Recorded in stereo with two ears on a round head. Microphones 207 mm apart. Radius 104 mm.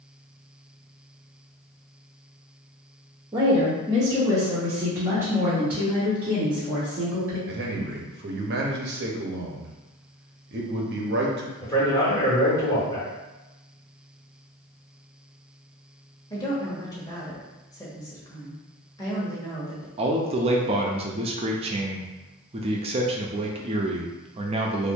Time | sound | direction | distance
3.3 | a woman speaking | 20° right (ahead or behind) | 0.8 m
7.5 | a man speaking | 50° right (ahead or behind) | 0.8 m
11.6 | a man speaking | 15° left (ahead or behind) | 1.7 m
16.3 | a woman speaking | 15° left (ahead or behind) | 1.2 m
20.0 | a man speaking | 25° right (ahead or behind) | 0.5 m